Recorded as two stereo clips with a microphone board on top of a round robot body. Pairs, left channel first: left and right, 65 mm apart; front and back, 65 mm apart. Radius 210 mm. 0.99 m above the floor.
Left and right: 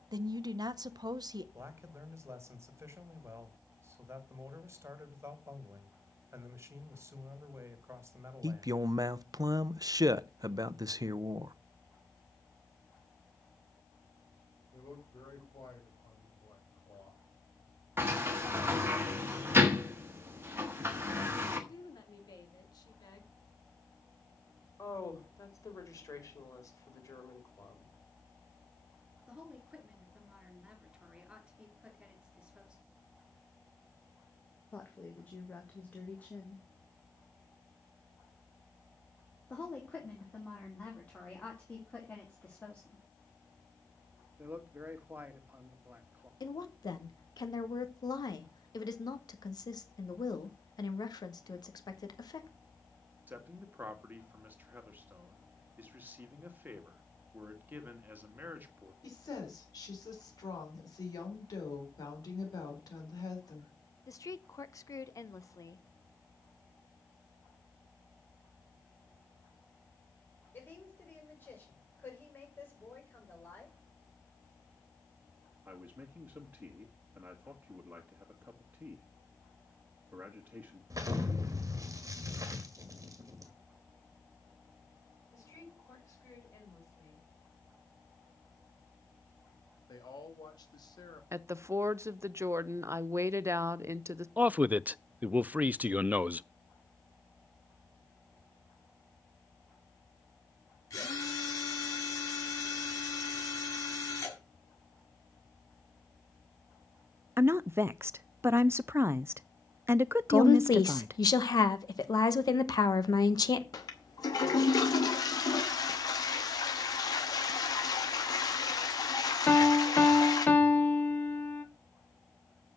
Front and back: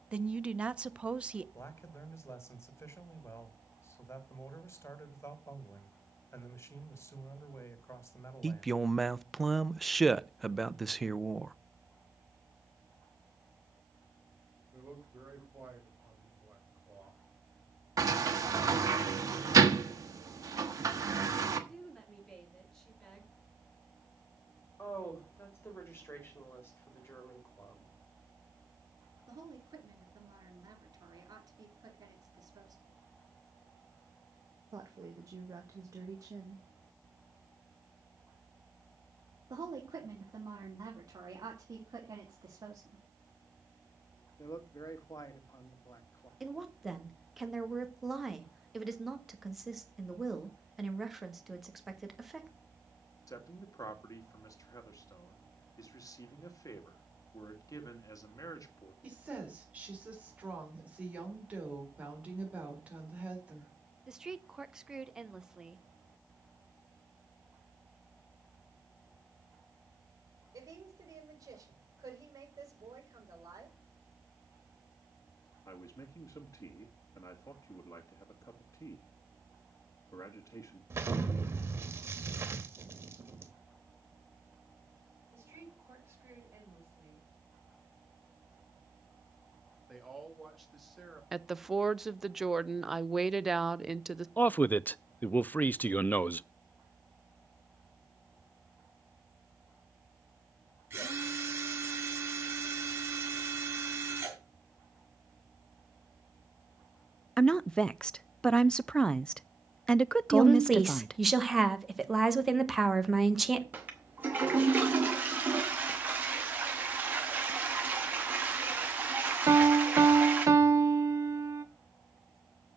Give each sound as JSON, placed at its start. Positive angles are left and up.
{"t": 0.1, "sound": "a woman speaking", "azimuth_deg": -105, "distance_m": 0.6}
{"t": 1.5, "sound": "a man speaking", "azimuth_deg": -40, "distance_m": 2.5}
{"t": 8.4, "sound": "a man speaking", "azimuth_deg": -85, "distance_m": 0.7}
{"t": 14.7, "sound": "a man speaking", "azimuth_deg": 120, "distance_m": 6.0}
{"t": 18.0, "sound": "a sliding door", "azimuth_deg": -150, "distance_m": 1.3}
{"t": 21.7, "sound": "a woman speaking", "azimuth_deg": 80, "distance_m": 3.0}
{"t": 24.8, "sound": "a woman speaking", "azimuth_deg": 55, "distance_m": 3.5}
{"t": 29.3, "sound": "a woman speaking", "azimuth_deg": -165, "distance_m": 4.0}
{"t": 34.7, "sound": "a woman speaking", "azimuth_deg": 155, "distance_m": 1.8}
{"t": 39.5, "sound": "a woman speaking", "azimuth_deg": 160, "distance_m": 2.5}
{"t": 44.4, "sound": "a man speaking", "azimuth_deg": -30, "distance_m": 1.8}
{"t": 46.4, "sound": "a woman speaking", "azimuth_deg": 95, "distance_m": 1.9}
{"t": 53.3, "sound": "a man speaking", "azimuth_deg": -30, "distance_m": 1.8}
{"t": 59.0, "sound": "a woman speaking", "azimuth_deg": 110, "distance_m": 4.0}
{"t": 64.1, "sound": "a woman speaking", "azimuth_deg": 105, "distance_m": 1.2}
{"t": 70.5, "sound": "a woman speaking", "azimuth_deg": 150, "distance_m": 5.5}
{"t": 75.7, "sound": "a man speaking", "azimuth_deg": -30, "distance_m": 1.7}
{"t": 80.9, "sound": "an explosion", "azimuth_deg": -130, "distance_m": 1.5}
{"t": 85.3, "sound": "a woman speaking", "azimuth_deg": 130, "distance_m": 7.0}
{"t": 89.9, "sound": "a man speaking", "azimuth_deg": 90, "distance_m": 2.5}
{"t": 91.3, "sound": "a woman speaking", "azimuth_deg": -95, "distance_m": 0.8}
{"t": 94.4, "sound": "a man speaking", "azimuth_deg": -40, "distance_m": 0.6}
{"t": 100.9, "sound": "a drill", "azimuth_deg": 125, "distance_m": 7.0}
{"t": 107.4, "sound": "a woman speaking", "azimuth_deg": -70, "distance_m": 0.6}
{"t": 110.3, "sound": "a woman speaking", "azimuth_deg": 95, "distance_m": 1.4}
{"t": 113.7, "sound": "a toilet flushing", "azimuth_deg": 115, "distance_m": 0.9}
{"t": 119.5, "sound": "a piano", "azimuth_deg": 145, "distance_m": 1.2}